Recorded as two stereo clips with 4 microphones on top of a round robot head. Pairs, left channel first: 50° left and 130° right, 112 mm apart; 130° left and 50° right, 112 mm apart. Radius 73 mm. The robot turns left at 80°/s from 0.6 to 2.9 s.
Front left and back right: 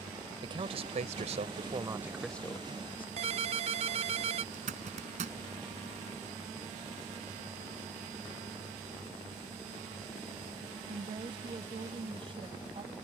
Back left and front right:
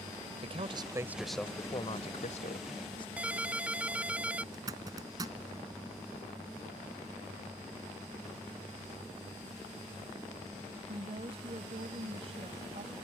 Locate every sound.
0.4 s a man speaking: 85° right; by 3.1 s 90° left
3.2 s a ringtone: 130° right
4.5 s a zipper: 110° right
10.9 s a woman speaking: 85° right